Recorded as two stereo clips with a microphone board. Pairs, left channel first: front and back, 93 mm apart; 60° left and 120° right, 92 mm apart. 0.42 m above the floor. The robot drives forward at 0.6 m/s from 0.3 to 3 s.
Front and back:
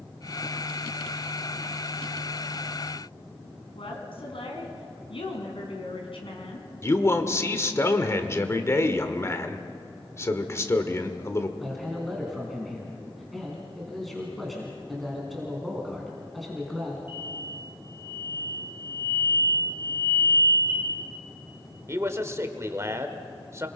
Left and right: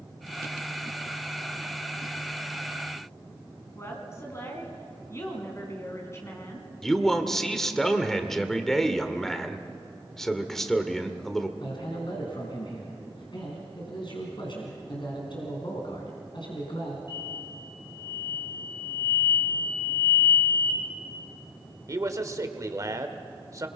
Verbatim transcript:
You'll never be a rich man. You won't see Stonehenge every day, young man, said the custodian, a little... I have had a letter from him here, and if it is your pleasure and that of General Beauregard, I shall be glad... He was a sickly lad. So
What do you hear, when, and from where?
3.8 s a woman speaking: straight ahead, 4.5 m
6.8 s a man speaking: 20° right, 1.4 m
11.6 s a man speaking: 90° left, 4 m
17.1 s an explosion: 25° left, 9 m
21.9 s a man speaking: 140° right, 1.5 m